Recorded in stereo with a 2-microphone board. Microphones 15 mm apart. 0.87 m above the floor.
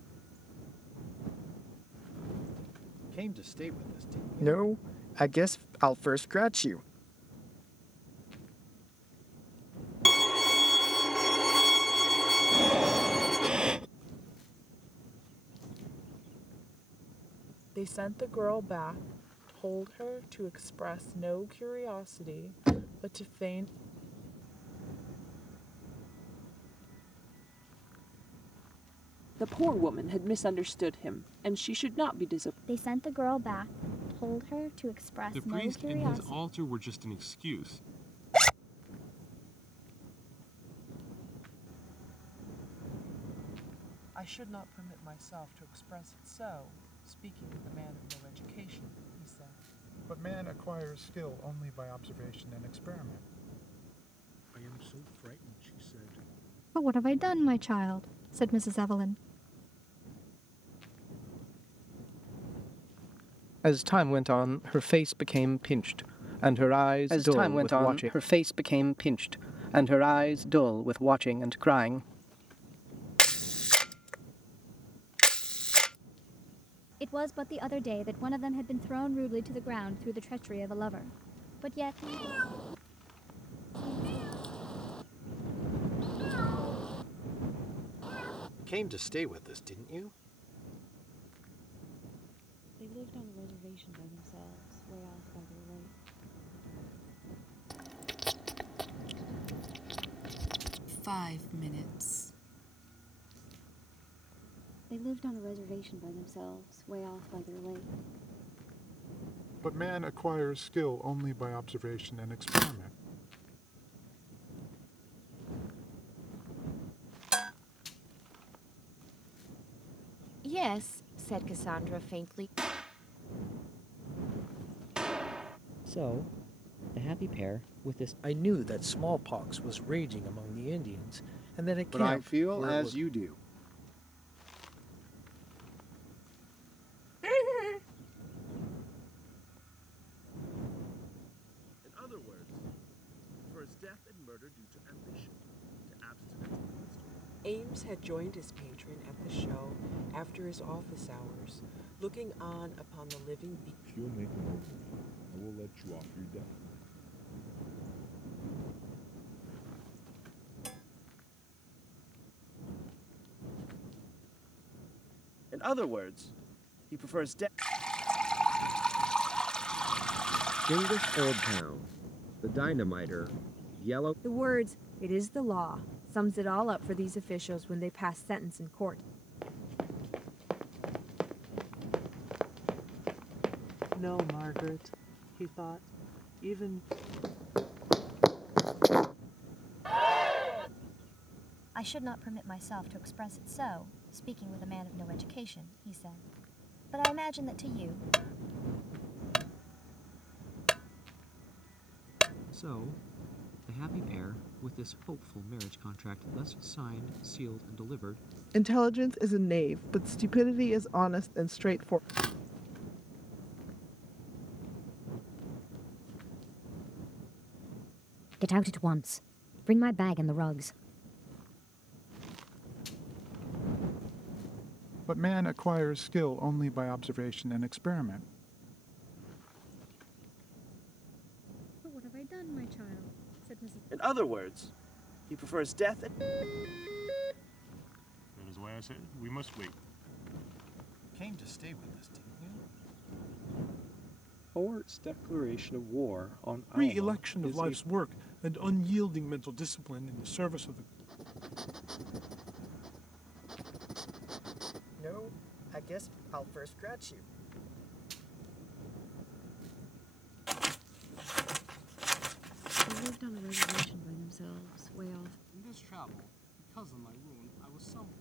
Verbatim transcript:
Came to stay with us, didn't you? No, I guess I'll first scratch you. They sent the girl back, told her to express no curiosity, but to feign. The poor woman had misunderstood him, and she should not be disappointed. They sent the girl back, told her to express no curiosity. The priest and his altar were just an excuse. I should not permit myself to express it so, speaking with a man of no education, he said. But man acquires skill only by observation and experiment. I am so frightened, she said. But what have I done, my child? Said Missus Evelyn. As time went on, her face became pinched, and her eyes As dull time went with on, watching. Her face became pinched, and her eyes dull with watching and crying. It was but the other day that one of them had been thrown rudely to the ground through the treachery of a lover. But yet... Came to stay with us, didn't you? They lived on a reservation by themselves, way off by their lake. Five minutes. They lived on a reservation by themselves, way off by their lake. But man acquires skill only by observation and experiment. Yes, said Cassandra faintly. So, the happy pair, with this... I knew that smallpox was raging among the Indians, and that it can't... But I feel as was... you do. In other words, first death and murder due to ambition, to abstinence. Ames had joined his patron at the show after his office hours, looking on upon the living beast. If you'll make an opening, I will let you off your debt. In other words, he prefers death. English Old Town, the dynamiter, yellow. The words, "It is the law," sums it all up for these officials when they pass sentence in court. No, Margaret, he thought, even... I should not permit myself to express it so, speaking with a man of no education, he said. But I imagine that to you... So, the happy pair, with this hopeful marriage contract thus signed, sealed, and delivered... Intelligence is a knave, but stupidity is honest and straightforward. Get out at once. Bring my bag and the rugs. But man acquires skill only by observation and experiment. But what have I done, my child? Said Missus In other words, he prefers death and... That is why I said we must wait. Came to stay with us, didn't you? Howart's declaration of war on re-election of life's work and unyielding mental discipline in the service of the... No, I guess I'll first scratch you. They lived on a reservation by themselves, way off. In this travel, because of my wound, I was some...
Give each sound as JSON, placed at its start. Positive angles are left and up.
{"t": 3.0, "sound": "a man speaking", "side_deg": -55}
{"t": 4.4, "sound": "a man speaking", "side_deg": 45}
{"t": 10.1, "sound": "a violin", "side_deg": 5}
{"t": 12.5, "sound": "breathing", "side_deg": -75}
{"t": 17.8, "sound": "a woman speaking", "side_deg": -25}
{"t": 22.7, "sound": "knocking", "side_deg": -60}
{"t": 29.4, "sound": "a woman speaking", "side_deg": -25}
{"t": 32.7, "sound": "a woman speaking", "side_deg": -50}
{"t": 35.3, "sound": "a man speaking", "side_deg": -15}
{"t": 38.3, "sound": "a zipper", "side_deg": 60}
{"t": 44.1, "sound": "a woman speaking", "side_deg": -30}
{"t": 50.1, "sound": "a man speaking", "side_deg": -30}
{"t": 54.5, "sound": "a man speaking", "side_deg": 35}
{"t": 56.8, "sound": "a woman speaking", "side_deg": -30}
{"t": 63.6, "sound": "a man speaking", "side_deg": -60}
{"t": 67.1, "sound": "a man speaking", "side_deg": -70}
{"t": 73.2, "sound": "a camera shutter", "side_deg": 85}
{"t": 77.0, "sound": "a woman speaking", "side_deg": 40}
{"t": 82.0, "sound": "a cat meowing", "side_deg": 75}
{"t": 88.6, "sound": "a man speaking", "side_deg": 70}
{"t": 92.8, "sound": "a woman speaking", "side_deg": -70}
{"t": 97.7, "sound": "chewing", "side_deg": 15}
{"t": 100.9, "sound": "a woman speaking", "side_deg": -10}
{"t": 104.9, "sound": "a woman speaking", "side_deg": 5}
{"t": 109.6, "sound": "a man speaking", "side_deg": -30}
{"t": 112.5, "sound": "tearing paper", "side_deg": -15}
{"t": 117.3, "sound": "dishes clattering", "side_deg": -65}
{"t": 120.4, "sound": "a woman speaking", "side_deg": 45}
{"t": 122.6, "sound": "a gunshot", "side_deg": -65}
{"t": 125.9, "sound": "a man speaking", "side_deg": -80}
{"t": 128.2, "sound": "a man speaking", "side_deg": 15}
{"t": 131.9, "sound": "a man speaking", "side_deg": -10}
{"t": 137.2, "sound": "laughter", "side_deg": 30}
{"t": 141.8, "sound": "a man speaking", "side_deg": -70}
{"t": 147.4, "sound": "a woman speaking", "side_deg": -25}
{"t": 153.8, "sound": "a man speaking", "side_deg": 20}
{"t": 160.7, "sound": "dishes clattering", "side_deg": -30}
{"t": 165.5, "sound": "a man speaking", "side_deg": -10}
{"t": 167.6, "sound": "a running tap", "side_deg": 80}
{"t": 170.6, "sound": "a man speaking", "side_deg": -60}
{"t": 174.2, "sound": "a woman speaking", "side_deg": -10}
{"t": 179.4, "sound": "running footsteps", "side_deg": -85}
{"t": 183.9, "sound": "a woman speaking", "side_deg": 30}
{"t": 186.9, "sound": "running footsteps", "side_deg": -45}
{"t": 189.8, "sound": "a shout", "side_deg": -25}
{"t": 191.8, "sound": "a woman speaking", "side_deg": 5}
{"t": 197.0, "sound": "a clunk", "side_deg": 65}
{"t": 202.5, "sound": "a man speaking", "side_deg": -70}
{"t": 208.5, "sound": "a woman speaking", "side_deg": 50}
{"t": 212.1, "sound": "tearing paper", "side_deg": 70}
{"t": 218.4, "sound": "a woman speaking", "side_deg": 15}
{"t": 225.1, "sound": "a man speaking", "side_deg": -30}
{"t": 231.8, "sound": "a woman speaking", "side_deg": -15}
{"t": 233.9, "sound": "a man speaking", "side_deg": -20}
{"t": 236.2, "sound": "a doorbell", "side_deg": -70}
{"t": 238.4, "sound": "a man speaking", "side_deg": 65}
{"t": 241.1, "sound": "a man speaking", "side_deg": 5}
{"t": 244.6, "sound": "a man speaking", "side_deg": -40}
{"t": 246.8, "sound": "a man speaking", "side_deg": -40}
{"t": 251.0, "sound": "breathing", "side_deg": -40}
{"t": 255.0, "sound": "a man speaking", "side_deg": 10}
{"t": 260.5, "sound": "scissors", "side_deg": -15}
{"t": 262.9, "sound": "a woman speaking", "side_deg": -25}
{"t": 265.5, "sound": "a man speaking", "side_deg": 25}